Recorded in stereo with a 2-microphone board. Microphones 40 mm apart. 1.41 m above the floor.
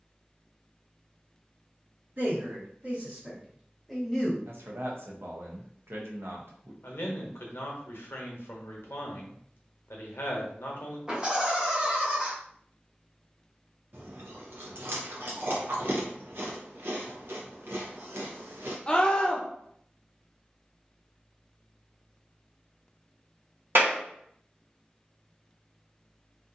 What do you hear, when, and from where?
2.2 s a man speaking: 55° right (ahead or behind), 1.1 m; by 4.4 s 5° left (ahead or behind), 1.2 m
4.5 s a man speaking: 80° right, 0.8 m
6.8 s a man speaking: 75° left (ahead or behind), 0.8 m
11.1 s laughter: 20° right (ahead or behind), 1.0 m
13.9 s chewing: 65° right (ahead or behind), 0.7 m
18.9 s a scream: 20° left (ahead or behind), 0.6 m
23.8 s a clap: 80° right, 1.1 m